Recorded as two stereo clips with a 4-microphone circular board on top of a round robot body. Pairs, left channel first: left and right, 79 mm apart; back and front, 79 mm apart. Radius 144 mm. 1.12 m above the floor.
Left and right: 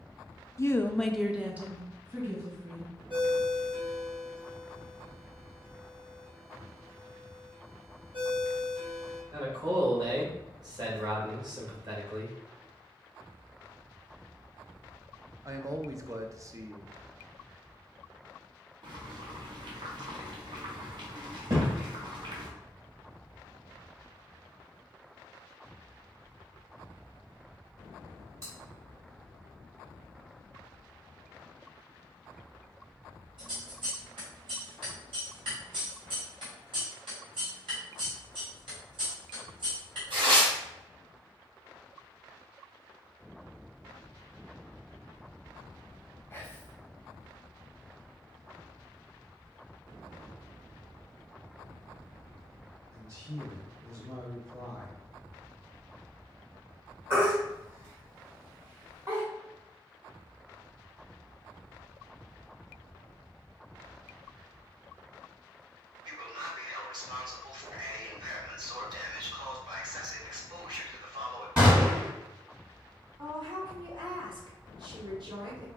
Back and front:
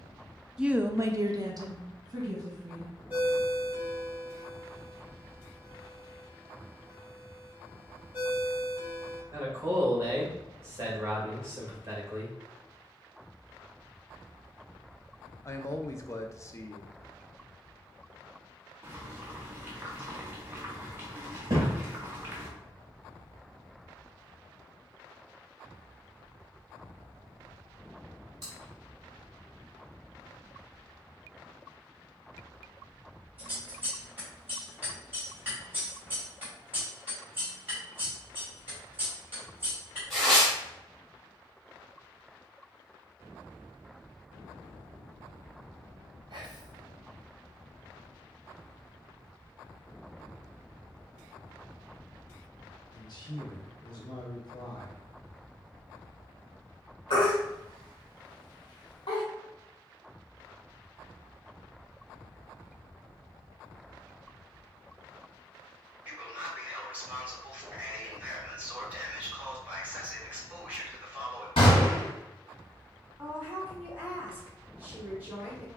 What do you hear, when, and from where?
0.6 s a woman speaking: 80° left, 0.6 m; by 3.0 s 40° right, 1.9 m
3.1 s a ringtone: 65° right, 1.8 m
9.3 s a man speaking: 55° right, 1.6 m
15.4 s a man speaking: 130° right, 0.7 m
18.8 s boiling: 65° right, 0.7 m
21.5 s a thud: 45° right, 1.6 m
28.4 s chewing: 45° right, 0.6 m
33.4 s scissors: 70° right, 1.8 m
40.1 s tearing paper: 95° right, 1.7 m
46.3 s whispering: 20° left, 0.6 m
52.9 s a man speaking: 145° right, 1.2 m
57.1 s a baby crying: 150° right, 1.0 m
66.0 s a man speaking: 70° right, 1.8 m
71.6 s a gunshot: 165° right, 1.5 m
73.2 s a woman speaking: 65° right, 1.8 m